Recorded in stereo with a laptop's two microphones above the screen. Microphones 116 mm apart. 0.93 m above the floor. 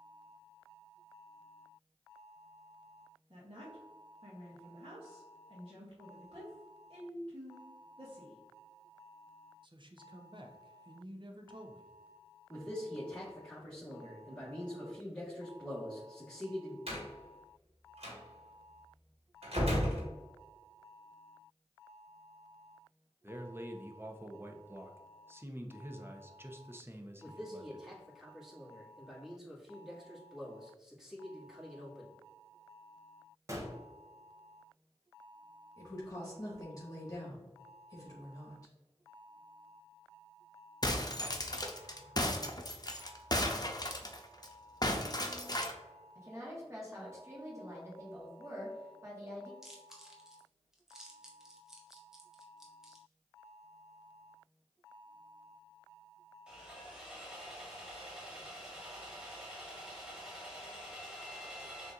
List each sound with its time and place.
3.3 s a woman speaking: 50° right (ahead or behind), 0.9 m
9.6 s a man speaking: 45° right (ahead or behind), 0.6 m
12.5 s a man speaking: 10° left (ahead or behind), 1.5 m
16.9 s a door slam: 60° right (ahead or behind), 1.4 m
23.2 s a man speaking: 20° right (ahead or behind), 0.7 m
27.2 s a man speaking: 5° right (ahead or behind), 2.0 m
33.5 s a gunshot: 25° right (ahead or behind), 0.8 m
35.8 s a woman speaking: 30° left (ahead or behind), 1.5 m
40.8 s breaking glass: 35° left (ahead or behind), 0.6 m
46.1 s a woman speaking: 25° right (ahead or behind), 1.3 m
49.6 s chewing: 5° right (ahead or behind), 0.6 m
56.5 s sawing: 5° right (ahead or behind), 1.2 m